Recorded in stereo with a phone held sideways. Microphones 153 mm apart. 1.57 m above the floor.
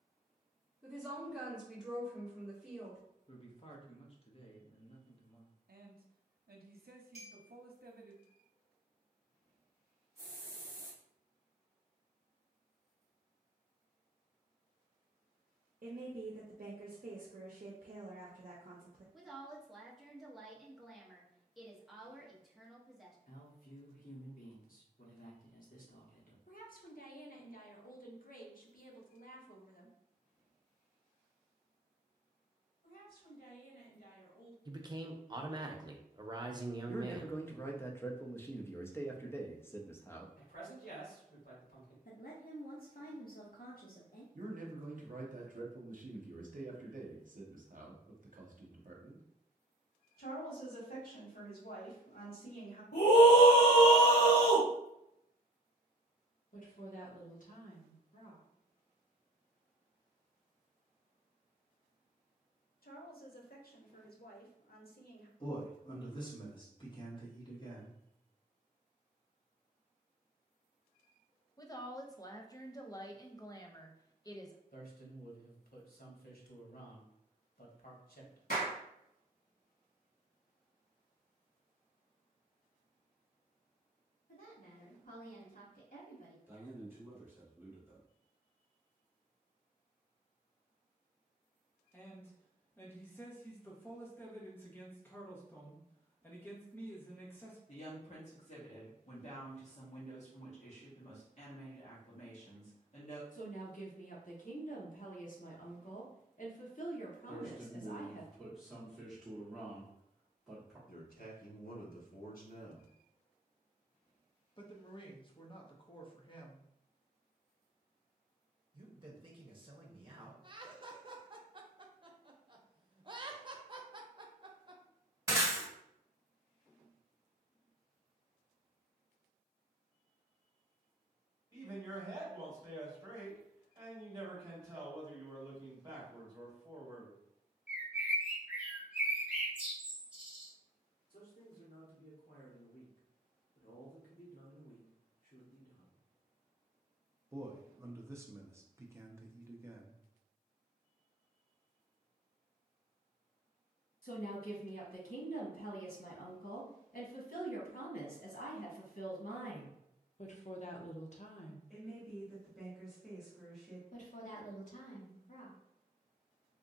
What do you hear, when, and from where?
0.8 s a woman speaking: 5° right (ahead or behind), 1.6 m
3.3 s a man speaking: 40° left (ahead or behind), 0.8 m
5.7 s a man speaking: 85° right, 0.7 m
7.2 s a clink: 45° left (ahead or behind), 1.4 m
10.2 s a hiss: 15° right (ahead or behind), 0.8 m
15.8 s a woman speaking: 60° right (ahead or behind), 0.6 m
19.1 s a woman speaking: centre (ahead or behind), 1.0 m
23.3 s a man speaking: 65° left (ahead or behind), 1.3 m
26.5 s a woman speaking: 70° left (ahead or behind), 0.7 m
32.8 s a woman speaking: 80° left, 1.9 m
34.6 s a man speaking: 30° right (ahead or behind), 0.6 m
36.9 s a man speaking: 15° left (ahead or behind), 0.6 m
40.4 s a man speaking: 75° left (ahead or behind), 1.9 m
42.0 s a woman speaking: 70° left (ahead or behind), 0.7 m
44.4 s a man speaking: 60° right (ahead or behind), 0.8 m
50.2 s a woman speaking: 85° left, 1.9 m
52.9 s a scream: 70° left (ahead or behind), 0.9 m
56.5 s a woman speaking: 60° left (ahead or behind), 1.1 m
62.8 s a woman speaking: 80° left, 0.9 m
65.4 s a man speaking: 30° left (ahead or behind), 1.6 m
71.6 s a woman speaking: 25° left (ahead or behind), 0.6 m
74.7 s a man speaking: 80° left, 1.1 m
78.5 s a clap: 70° left (ahead or behind), 1.4 m
84.3 s a woman speaking: 80° left, 1.9 m
86.5 s a man speaking: 15° right (ahead or behind), 1.8 m
91.9 s a man speaking: 15° left (ahead or behind), 1.2 m
97.7 s a woman speaking: 50° left (ahead or behind), 1.2 m
103.3 s a woman speaking: 60° left (ahead or behind), 0.8 m
107.3 s a man speaking: centre (ahead or behind), 1.5 m
110.9 s a man speaking: 70° left (ahead or behind), 1.2 m
114.6 s a woman speaking: 35° left (ahead or behind), 0.7 m
118.7 s a man speaking: 35° right (ahead or behind), 1.1 m
120.4 s laughter: 30° right (ahead or behind), 0.6 m
125.3 s breaking glass: 20° right (ahead or behind), 1.6 m
131.5 s a man speaking: 25° right (ahead or behind), 1.8 m
137.7 s a bird: 10° right (ahead or behind), 1.0 m
141.1 s a man speaking: 75° left (ahead or behind), 1.4 m
147.3 s a man speaking: 20° right (ahead or behind), 0.6 m
154.0 s a woman speaking: 75° left (ahead or behind), 1.3 m
160.2 s a woman speaking: 50° left (ahead or behind), 0.5 m
161.7 s a woman speaking: centre (ahead or behind), 1.1 m
163.9 s a woman speaking: 55° left (ahead or behind), 1.1 m